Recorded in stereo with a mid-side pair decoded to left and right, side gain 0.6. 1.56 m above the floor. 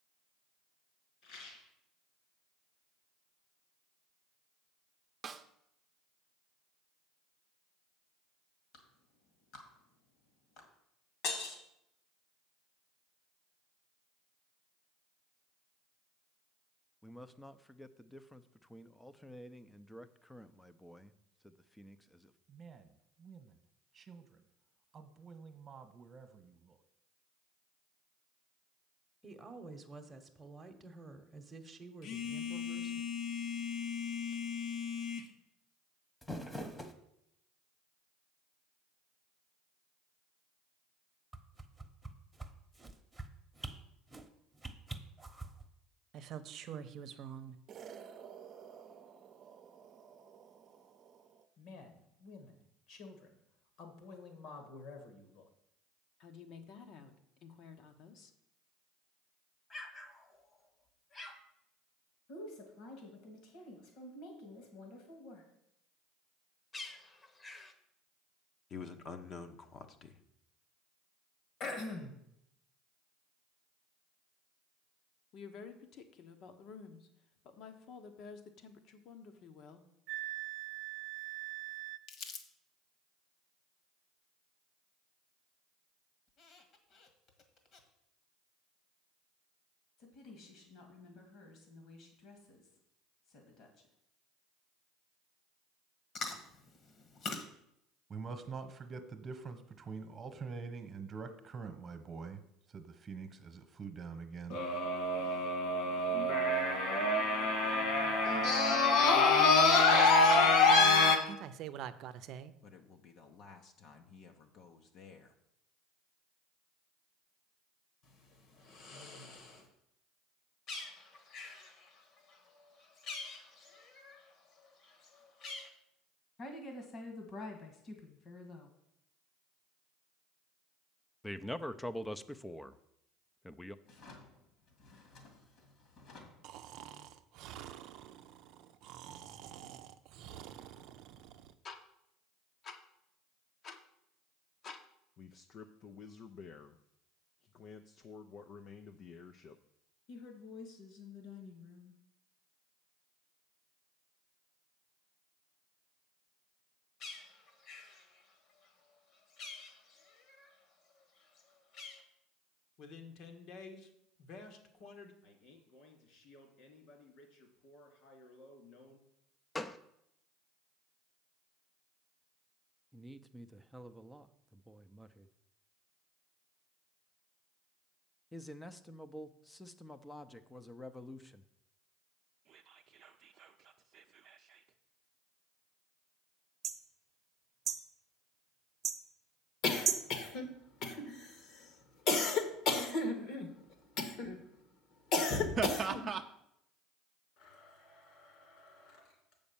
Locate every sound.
1.2 s a rattle: 70° left, 3 m
5.2 s a snare drum: 35° right, 0.8 m
8.7 s a clap: 65° left, 2.5 m
11.2 s breaking glass: 70° left, 2.5 m
17.0 s a man speaking: 10° left, 0.6 m
22.5 s a man speaking: 35° right, 1.3 m
29.2 s a woman speaking: 15° right, 1.1 m
32.0 s a phone buzzing: 55° left, 1.0 m
36.2 s crumpling: 10° left, 1.1 m
41.3 s a whoosh: 10° right, 1.0 m
46.1 s a woman speaking: 50° right, 0.8 m
47.7 s an explosion: 45° right, 0.7 m
51.6 s a man speaking: 70° left, 2.0 m
56.2 s a woman speaking: 65° left, 1.2 m
59.7 s an explosion: 30° left, 1.3 m
62.3 s a woman speaking: 70° left, 2.5 m
66.7 s a bird: 25° left, 1.1 m
68.7 s a man speaking: 45° left, 1.0 m
71.6 s throat clearing: 55° left, 1.7 m
75.3 s a woman speaking: 60° left, 1.2 m
80.1 s a flute: 70° right, 0.6 m
82.1 s crumpling: 60° left, 1.1 m
86.3 s a squeak: 55° left, 1.6 m
90.0 s a woman speaking: 65° left, 2.5 m
96.2 s chewing: 45° left, 1.4 m
98.1 s a man speaking: 30° right, 1.3 m
104.5 s a scream: 65° left, 2.5 m
111.3 s a man speaking: 60° right, 0.6 m
112.6 s a man speaking: 60° left, 0.8 m
118.0 s snoring: 65° left, 1.8 m
120.7 s a bird: 60° left, 1.7 m
126.4 s a woman speaking: 45° left, 1.5 m
131.2 s a man speaking: 10° left, 0.5 m
133.8 s a drawer: 60° left, 2 m
136.4 s snoring: 70° right, 0.5 m
141.7 s ticking: 45° left, 1.0 m
145.2 s a man speaking: 55° left, 0.5 m
150.1 s a woman speaking: 65° left, 2.5 m
157.0 s a bird: 55° left, 1.6 m
162.8 s a man speaking: 65° left, 1.5 m
165.2 s a man speaking: 65° left, 2.5 m
169.6 s a gunshot: 15° left, 0.6 m
172.9 s a man speaking: 10° right, 0.6 m
178.3 s a man speaking: 15° left, 0.7 m
182.4 s whispering: 50° right, 0.5 m
186.6 s hammering: 50° right, 0.8 m
189.6 s a cough: 65° left, 1.6 m
195.6 s laughter: 30° right, 0.6 m
197.4 s a blender: 70° left, 3 m